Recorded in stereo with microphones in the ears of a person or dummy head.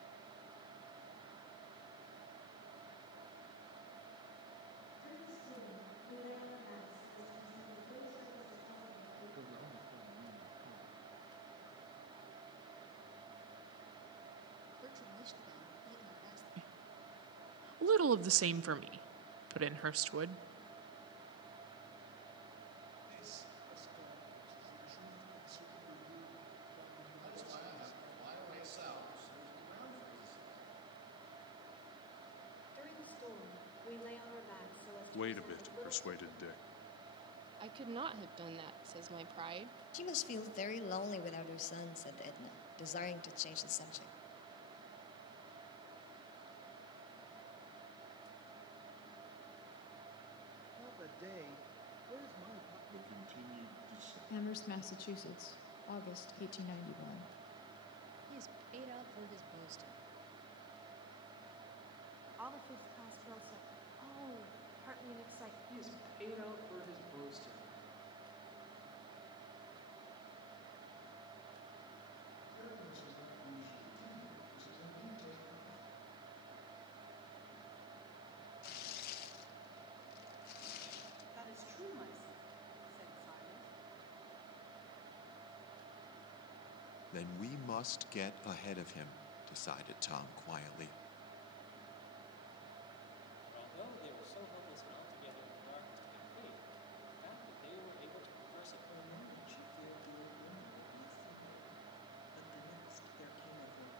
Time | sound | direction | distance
5.0 | a woman speaking | 65° left (ahead or behind) | 9 m
9.3 | a man speaking | 60° right (ahead or behind) | 1.6 m
14.8 | a woman speaking | 20° right (ahead or behind) | 3 m
16.6 | a woman speaking | 80° right | 0.7 m
23.1 | a man speaking | 60° right (ahead or behind) | 3.5 m
27.2 | a man speaking | 55° right (ahead or behind) | 6.5 m
32.8 | a woman speaking | 10° left (ahead or behind) | 4.5 m
35.1 | a man speaking | 70° left (ahead or behind) | 0.8 m
37.6 | a woman speaking | 30° right (ahead or behind) | 0.7 m
39.9 | a woman speaking | 50° left (ahead or behind) | 1.5 m
50.8 | a man speaking | 10° right (ahead or behind) | 1.3 m
52.9 | a man speaking | 45° right (ahead or behind) | 2 m
54.3 | a woman speaking | 65° left (ahead or behind) | 1.1 m
58.3 | a woman speaking | 45° right (ahead or behind) | 1.2 m
62.4 | a woman speaking | 10° right (ahead or behind) | 1.7 m
65.7 | a woman speaking | 5° right (ahead or behind) | 3.5 m
72.5 | a man speaking | 85° left | 8 m
78.6 | tearing paper | 65° left (ahead or behind) | 1.7 m
81.3 | a woman speaking | 20° right (ahead or behind) | 3 m
87.1 | a man speaking | 55° left (ahead or behind) | 0.8 m
93.5 | a man speaking | 50° left (ahead or behind) | 2.5 m
98.9 | a woman speaking | 70° left (ahead or behind) | 3 m